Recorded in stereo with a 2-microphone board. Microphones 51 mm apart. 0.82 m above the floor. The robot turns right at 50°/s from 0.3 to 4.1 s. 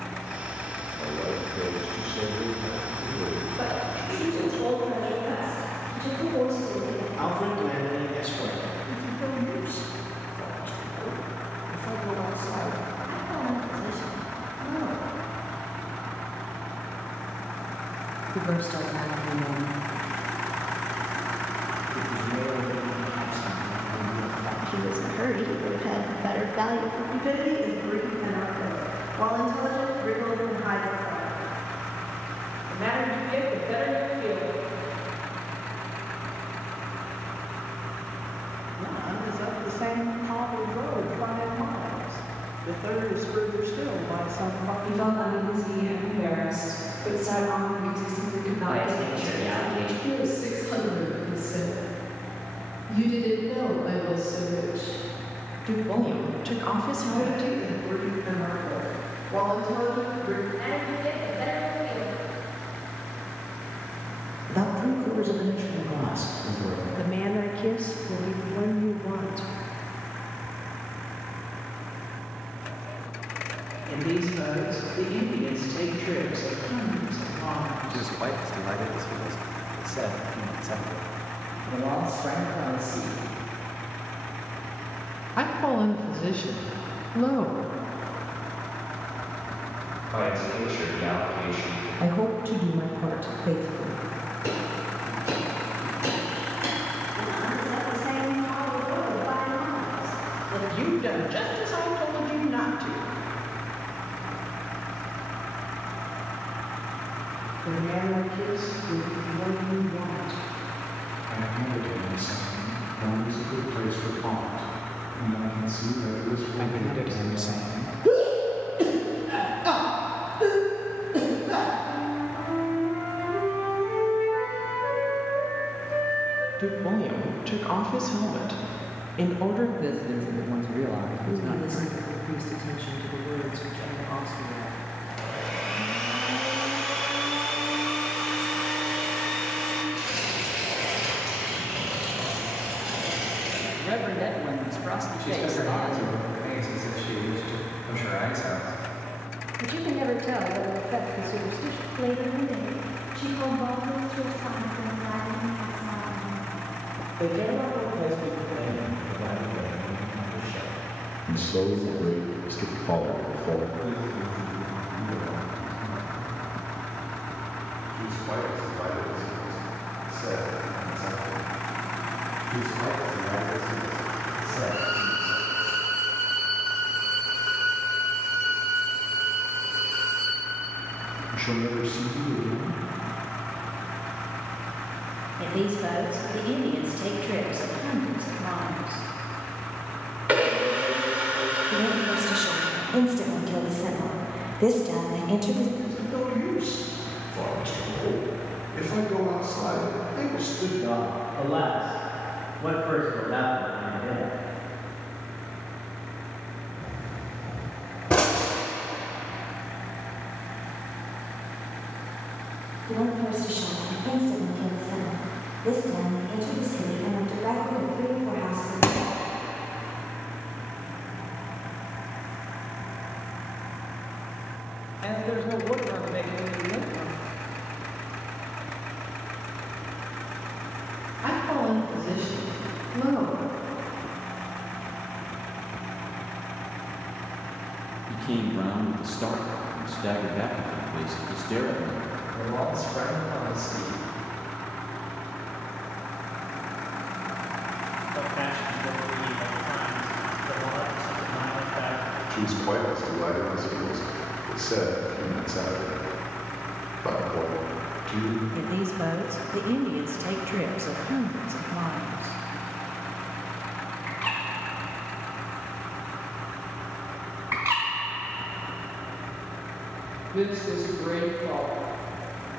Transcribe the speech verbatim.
I like those. Just say they have to wait. Alfred Landry Esquire. Because Mary didn't have something when he left. He was in a hurry. He would have had better value for money. Stupidity is brief and archaic, while intelligence wriggles and hides its value. The madder you get, the better you'll feel. One is up the same cobbled road five miles. The third is further still by some rocky. He felt uneasy and embarrassed, but sat on because he simply could not. By his nature, he outraged. Here is six hundred, he said. You didn't know I was so rich. Duke William took off his helmet. Stupidity is brief and archaic, while intelligence wriggles. The madder you get, the better you'll feel. About three quarters of an inch from the glass is the road. The man I kiss will be the one you want. In these herds, the Indians take trips of hundreds of miles. He was quite as delighted as he was sad a few months after. The law sprang from the sea. I fall in position. Low. By its nature, the allocation. I hope to do my part faithfully. One is up the same cobbled road five miles. You've done just as I told you not to. The man I kiss will be the one you want. I handed him saying, home is a good place for comment, and I can see that it was for I handed him saying. Duke William took off his helmet. In order of this incident at once realized was not listening with increased attention to the words which Anne Austen read. Reverend Edwin's frosty face. She stuck her hands over her face as if she wished to push her eyes out. But you can never tell what will affect the superstition. Later one day, she told Walters to assign for the Latin cast on. They came up with a place we could name it, the Latin Building on the ship. And slowly the great skipped forward before her. She was quite as delighted as he was. Said, and accepted. She was quite as delighted as he was. Said, and accepted. I shall never see you again. In these boats, the Indians take trips of hundreds of miles. The wind burst ashore, instantly killed the sentinel. This done, they entered the... It's of no use, thought Mister Cole. If I go outside, they will still die. Alas, what first will happen when you're dead? The wind burst ashore, and instantly killed the sentinel. This done, they entered the city and went directly to three or four houses. And there's no wood around the making where you went from. I fall in position. Low. He came round with a start and staggered back a few paces to stare at me. The wall sprang from the sea. What passions both we but times, the law something miles back. She was quite as delighted as he was, but said a few minutes after, but what do you... In these boats, the Indians take trips of hundreds of miles. This is great fault.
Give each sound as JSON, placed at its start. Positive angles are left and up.
{"t": 0.9, "sound": "a man speaking", "azimuth_deg": 150, "distance_m": 1.1}
{"t": 3.6, "sound": "a woman speaking", "side_deg": -45, "distance_m": 2.0}
{"t": 7.2, "sound": "a man speaking", "side_deg": 40, "distance_m": 1.4}
{"t": 8.9, "sound": "a man speaking", "side_deg": 40, "distance_m": 0.8}
{"t": 13.1, "sound": "a woman speaking", "side_deg": -60, "distance_m": 1.4}
{"t": 18.4, "sound": "a woman speaking", "side_deg": 35, "distance_m": 0.7}
{"t": 21.9, "sound": "a man speaking", "side_deg": -55, "distance_m": 1.0}
{"t": 24.6, "sound": "a woman speaking", "side_deg": -25, "distance_m": 0.6}
{"t": 27.1, "sound": "a woman speaking", "side_deg": -60, "distance_m": 1.4}
{"t": 32.7, "sound": "a woman speaking", "side_deg": -25, "distance_m": 1.7}
{"t": 38.8, "sound": "a woman speaking", "side_deg": -60, "distance_m": 0.8}
{"t": 44.8, "sound": "a woman speaking", "side_deg": -20, "distance_m": 2.5}
{"t": 48.7, "sound": "a man speaking", "side_deg": -20, "distance_m": 1.0}
{"t": 50.0, "sound": "a woman speaking", "side_deg": 60, "distance_m": 2.0}
{"t": 55.7, "sound": "a woman speaking", "side_deg": 10, "distance_m": 1.0}
{"t": 57.0, "sound": "a woman speaking", "side_deg": -15, "distance_m": 1.4}
{"t": 60.5, "sound": "a woman speaking", "side_deg": 10, "distance_m": 1.7}
{"t": 64.5, "sound": "a man speaking", "side_deg": -70, "distance_m": 1.5}
{"t": 67.0, "sound": "a woman speaking", "side_deg": 30, "distance_m": 0.5}
{"t": 73.9, "sound": "a woman speaking", "side_deg": 25, "distance_m": 1.8}
{"t": 77.9, "sound": "a man speaking", "side_deg": -10, "distance_m": 0.5}
{"t": 81.7, "sound": "a man speaking", "side_deg": -55, "distance_m": 0.8}
{"t": 85.4, "sound": "a woman speaking", "side_deg": 25, "distance_m": 0.6}
{"t": 90.1, "sound": "a man speaking", "side_deg": 10, "distance_m": 2.0}
{"t": 92.0, "sound": "a woman speaking", "side_deg": -45, "distance_m": 0.7}
{"t": 94.4, "sound": "ticking", "side_deg": -70, "distance_m": 1.9}
{"t": 97.2, "sound": "a woman speaking", "side_deg": -55, "distance_m": 2.0}
{"t": 100.7, "sound": "a woman speaking", "side_deg": 20, "distance_m": 1.0}
{"t": 107.7, "sound": "a woman speaking", "side_deg": -5, "distance_m": 1.4}
{"t": 111.3, "sound": "a man speaking", "side_deg": 40, "distance_m": 1.3}
{"t": 116.6, "sound": "a man speaking", "side_deg": -15, "distance_m": 0.6}
{"t": 118.0, "sound": "a shout", "side_deg": -30, "distance_m": 0.9}
{"t": 121.8, "sound": "a flute", "side_deg": -55, "distance_m": 2.5}
{"t": 126.6, "sound": "a woman speaking", "side_deg": 15, "distance_m": 0.8}
{"t": 129.8, "sound": "a man speaking", "side_deg": -35, "distance_m": 0.5}
{"t": 131.3, "sound": "a woman speaking", "side_deg": 30, "distance_m": 0.6}
{"t": 135.1, "sound": "a blender", "side_deg": 15, "distance_m": 0.8}
{"t": 139.9, "sound": "tearing paper", "side_deg": -10, "distance_m": 2.0}
{"t": 143.8, "sound": "a man speaking", "side_deg": 0, "distance_m": 0.7}
{"t": 145.2, "sound": "a man speaking", "side_deg": 75, "distance_m": 1.3}
{"t": 149.6, "sound": "a woman speaking", "side_deg": -45, "distance_m": 0.7}
{"t": 152.0, "sound": "a woman speaking", "side_deg": 15, "distance_m": 0.8}
{"t": 157.2, "sound": "a man speaking", "side_deg": -70, "distance_m": 1.0}
{"t": 161.3, "sound": "a man speaking", "side_deg": 40, "distance_m": 0.6}
{"t": 163.8, "sound": "a man speaking", "side_deg": -40, "distance_m": 1.4}
{"t": 167.9, "sound": "a man speaking", "side_deg": -40, "distance_m": 1.9}
{"t": 172.5, "sound": "a man speaking", "side_deg": -75, "distance_m": 2.0}
{"t": 174.7, "sound": "a violin", "side_deg": -85, "distance_m": 0.9}
{"t": 181.3, "sound": "a man speaking", "side_deg": 25, "distance_m": 0.9}
{"t": 185.4, "sound": "a woman speaking", "side_deg": -30, "distance_m": 1.0}
{"t": 190.3, "sound": "a blender", "side_deg": -35, "distance_m": 0.7}
{"t": 191.7, "sound": "a woman speaking", "side_deg": -10, "distance_m": 0.9}
{"t": 195.8, "sound": "a man speaking", "side_deg": 40, "distance_m": 1.5}
{"t": 200.6, "sound": "a man speaking", "side_deg": -15, "distance_m": 1.3}
{"t": 206.8, "sound": "a pop", "side_deg": 30, "distance_m": 1.0}
{"t": 212.9, "sound": "a woman speaking", "side_deg": -35, "distance_m": 2.5}
{"t": 218.8, "sound": "a thud", "side_deg": 55, "distance_m": 0.6}
{"t": 225.0, "sound": "a man speaking", "side_deg": 35, "distance_m": 0.7}
{"t": 231.2, "sound": "a woman speaking", "side_deg": -45, "distance_m": 1.4}
{"t": 238.1, "sound": "a man speaking", "side_deg": 5, "distance_m": 0.6}
{"t": 242.3, "sound": "a man speaking", "side_deg": 30, "distance_m": 1.4}
{"t": 248.1, "sound": "a man speaking", "side_deg": 65, "distance_m": 1.1}
{"t": 252.3, "sound": "a man speaking", "side_deg": 15, "distance_m": 1.1}
{"t": 258.5, "sound": "a woman speaking", "side_deg": -55, "distance_m": 0.6}
{"t": 264.1, "sound": "a bird", "side_deg": 40, "distance_m": 0.9}
{"t": 267.5, "sound": "a bird", "side_deg": -75, "distance_m": 1.1}
{"t": 270.3, "sound": "a woman speaking", "side_deg": -40, "distance_m": 0.8}